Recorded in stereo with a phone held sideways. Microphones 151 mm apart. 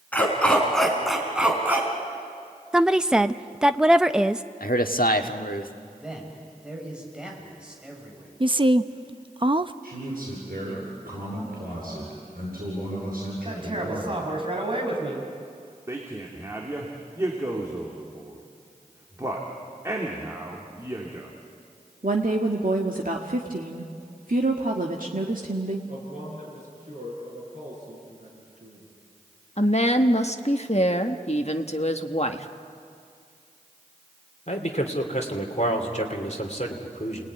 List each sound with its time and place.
0.1 s a dog barking: 10° left (ahead or behind), 4 m; by 1.9 s 15° right (ahead or behind), 3.5 m
2.7 s a woman speaking: 5° right (ahead or behind), 0.6 m
4.6 s a man speaking: 75° left (ahead or behind), 1.5 m
6.0 s a man speaking: 5° right (ahead or behind), 5.5 m
8.4 s a woman speaking: 35° right (ahead or behind), 0.8 m
9.8 s a man speaking: 65° right (ahead or behind), 9.5 m
13.4 s a man speaking: 35° right (ahead or behind), 5.5 m
15.9 s a man speaking: 20° right (ahead or behind), 2.5 m
22.0 s a woman speaking: 70° right (ahead or behind), 1.6 m
25.9 s a man speaking: 55° right (ahead or behind), 9.5 m
29.6 s a woman speaking: 45° left (ahead or behind), 1.3 m
34.5 s a man speaking: 50° left (ahead or behind), 3 m